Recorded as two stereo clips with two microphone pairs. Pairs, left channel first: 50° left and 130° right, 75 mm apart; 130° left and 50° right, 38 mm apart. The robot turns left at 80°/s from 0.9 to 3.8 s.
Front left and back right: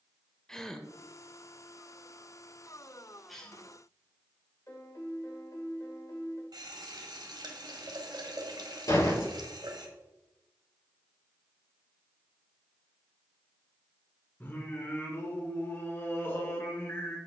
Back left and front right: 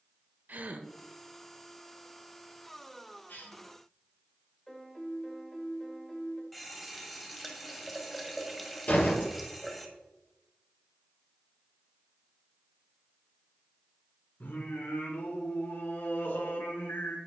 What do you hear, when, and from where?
0.5 s a gasp: 30° right, 0.9 m
3.3 s a cough: 140° left, 3 m; by 3.6 s 110° left, 3 m
4.7 s a piano: 65° left, 1.6 m
6.5 s a running tap: 135° right, 1.6 m
8.9 s a door slam: 90° left, 5 m
14.4 s singing: 110° left, 3 m